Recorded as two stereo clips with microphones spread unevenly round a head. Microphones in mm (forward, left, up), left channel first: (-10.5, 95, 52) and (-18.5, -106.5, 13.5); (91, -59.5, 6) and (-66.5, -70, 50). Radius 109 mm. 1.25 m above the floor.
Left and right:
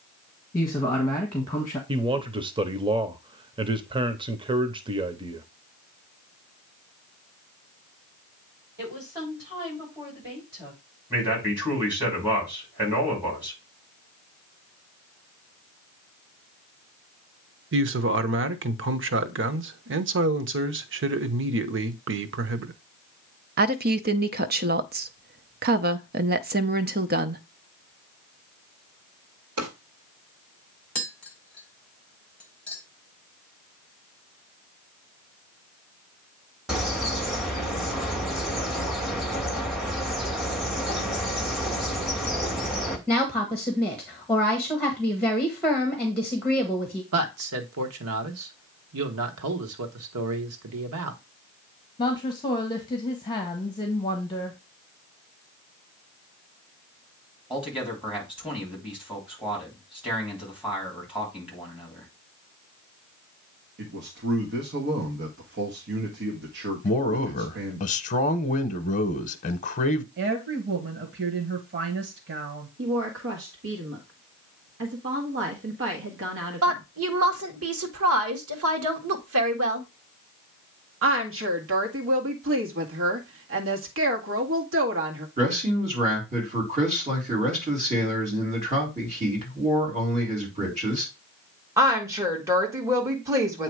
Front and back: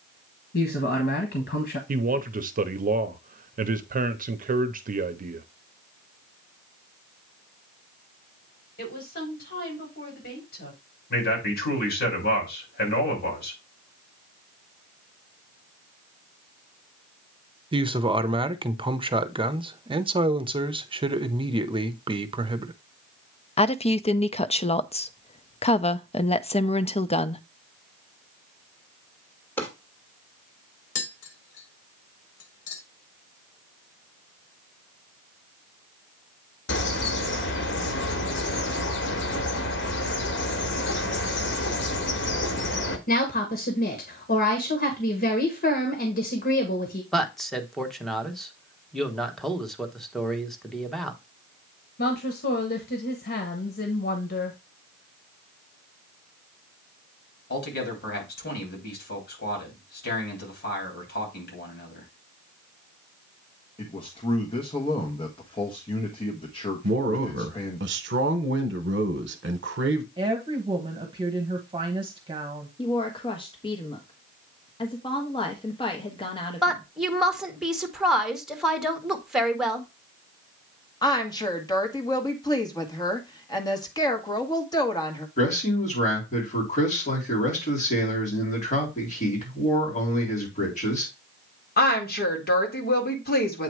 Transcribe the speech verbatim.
Use of automatic and pump shot. He wanted to study law, and his parents encouraged the idea. It was some time before the beta. May that be truly said of us, and all of us. The use of automatic and pump shotguns and silencers should immediately be prohibited. Add a few thinly cut shallots, cover and let simmer until done. Now, Papa, submit, or I shall have to be very firm and disagreeable with you. But, said Fortunatus, you have not told us what the story is to be about. Montresor lifted his hands in wonder. Altogether, perhaps twenty of the beast folk squatted, staring into the fire or talking to one another. It was through this alone that the false unity of the church... Moreover, a strong wind arose and craved... Every woman appeared in her finest gown. He wore a crushed, beaten look, as if all the life and fight had gone out of but him. But you mustn't be surprised if I don't look very well. I'm sure Dorothy will be pleased with her, and the Scarecrow will dote on her. Dressing was rapid, for Chris, like the rest of the sailors in the tropic heat, wore only his breeches. I'm sure Dorothy will be pleased with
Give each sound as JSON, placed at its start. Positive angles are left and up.
{"t": 0.5, "sound": "a man speaking", "azimuth_deg": 10, "distance_m": 1.5}
{"t": 1.9, "sound": "a man speaking", "azimuth_deg": -140, "distance_m": 0.7}
{"t": 8.8, "sound": "a woman speaking", "azimuth_deg": -15, "distance_m": 5.5}
{"t": 11.1, "sound": "a man speaking", "azimuth_deg": -10, "distance_m": 5.0}
{"t": 17.7, "sound": "a man speaking", "azimuth_deg": -115, "distance_m": 0.8}
{"t": 23.6, "sound": "a woman speaking", "azimuth_deg": -50, "distance_m": 0.6}
{"t": 29.6, "sound": "a drawer", "azimuth_deg": -80, "distance_m": 1.9}
{"t": 30.9, "sound": "tapping", "azimuth_deg": 10, "distance_m": 1.3}
{"t": 36.7, "sound": "a bird", "azimuth_deg": 5, "distance_m": 1.3}
{"t": 43.1, "sound": "a woman speaking", "azimuth_deg": 0, "distance_m": 1.5}
{"t": 47.1, "sound": "a man speaking", "azimuth_deg": -85, "distance_m": 1.3}
{"t": 52.0, "sound": "a woman speaking", "azimuth_deg": 15, "distance_m": 1.0}
{"t": 57.5, "sound": "a man speaking", "azimuth_deg": -10, "distance_m": 3.5}
{"t": 63.8, "sound": "a man speaking", "azimuth_deg": -55, "distance_m": 1.4}
{"t": 66.8, "sound": "a man speaking", "azimuth_deg": 145, "distance_m": 0.7}
{"t": 70.2, "sound": "a woman speaking", "azimuth_deg": -110, "distance_m": 1.4}
{"t": 72.8, "sound": "a woman speaking", "azimuth_deg": -55, "distance_m": 1.3}
{"t": 76.6, "sound": "a woman speaking", "azimuth_deg": -90, "distance_m": 1.5}
{"t": 81.0, "sound": "a woman speaking", "azimuth_deg": -65, "distance_m": 1.7}
{"t": 85.4, "sound": "a man speaking", "azimuth_deg": -35, "distance_m": 4.0}
{"t": 91.8, "sound": "a woman speaking", "azimuth_deg": -15, "distance_m": 2.0}